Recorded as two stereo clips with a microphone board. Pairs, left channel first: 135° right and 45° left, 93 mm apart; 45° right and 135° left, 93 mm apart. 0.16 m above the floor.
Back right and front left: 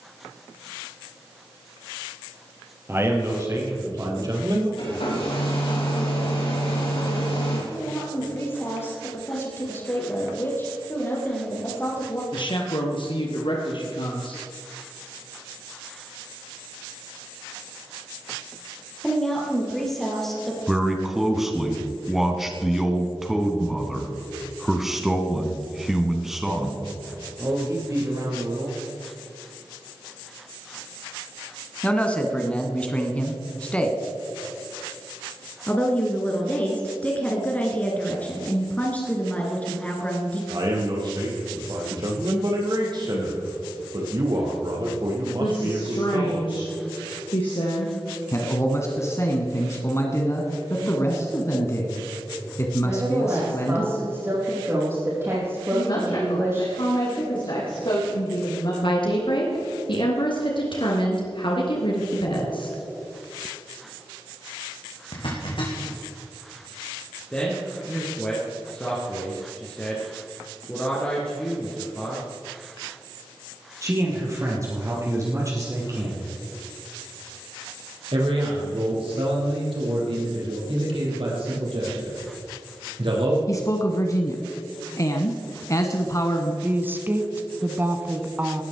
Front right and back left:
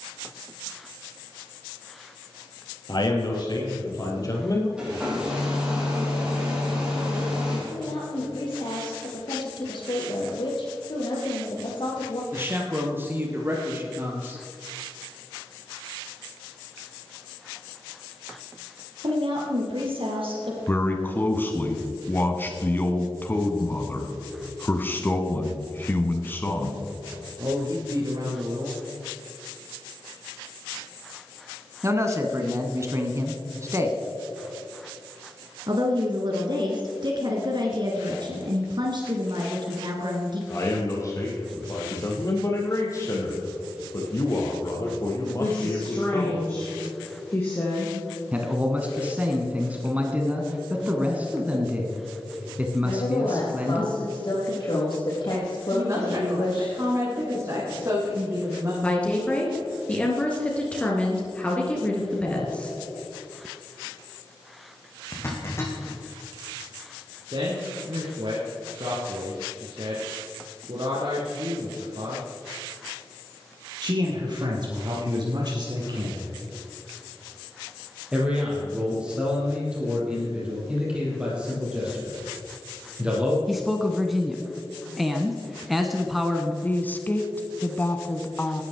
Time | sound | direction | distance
2.9 | a man speaking | 15° right | 4.5 m
4.8 | a hair dryer | 145° right | 6.5 m
7.7 | a woman speaking | 70° right | 5.5 m
12.3 | a man speaking | 160° right | 3.5 m
19.0 | a woman speaking | 140° left | 4.5 m
20.7 | a man speaking | 35° right | 1.8 m
27.4 | a man speaking | 95° left | 4.5 m
31.8 | a man speaking | 160° left | 1.9 m
35.7 | a woman speaking | 155° left | 2 m
40.5 | a man speaking | 10° left | 5.5 m
45.4 | a woman speaking | 110° right | 4 m
48.3 | a man speaking | 165° right | 1.9 m
52.8 | a woman speaking | 15° right | 6.5 m
55.7 | a woman speaking | 165° right | 7 m
58.8 | a woman speaking | 120° right | 3 m
65.1 | a zipper | 105° right | 4.5 m
67.3 | a man speaking | 145° left | 3.5 m
73.8 | a man speaking | 100° left | 4 m
78.1 | a man speaking | 55° left | 5.5 m
83.5 | a man speaking | 135° right | 1.2 m
86.6 | a woman speaking | 5° left | 1.2 m